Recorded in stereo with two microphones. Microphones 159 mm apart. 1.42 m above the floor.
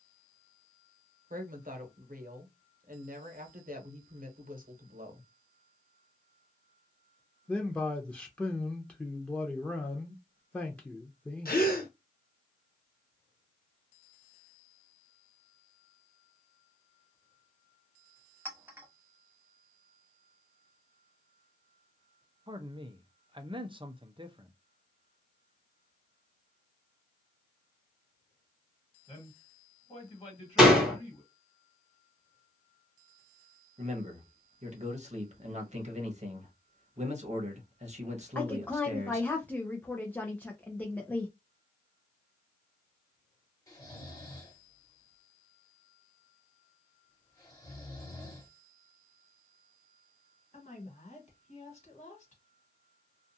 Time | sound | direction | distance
1.3 | a woman speaking | 60° right (ahead or behind) | 0.9 m
7.5 | a man speaking | 10° left (ahead or behind) | 0.5 m
11.4 | a gasp | 70° left (ahead or behind) | 1.0 m
18.4 | a clink | 15° right (ahead or behind) | 1.1 m
22.5 | a man speaking | 30° right (ahead or behind) | 0.5 m
29.1 | a man speaking | 35° left (ahead or behind) | 1.6 m
30.6 | a door slam | 5° right (ahead or behind) | 1.2 m
33.8 | a man speaking | 45° right (ahead or behind) | 1.0 m
38.4 | a woman speaking | 10° left (ahead or behind) | 0.6 m
43.7 | snoring | 25° left (ahead or behind) | 1.4 m
50.5 | a woman speaking | 45° left (ahead or behind) | 1.5 m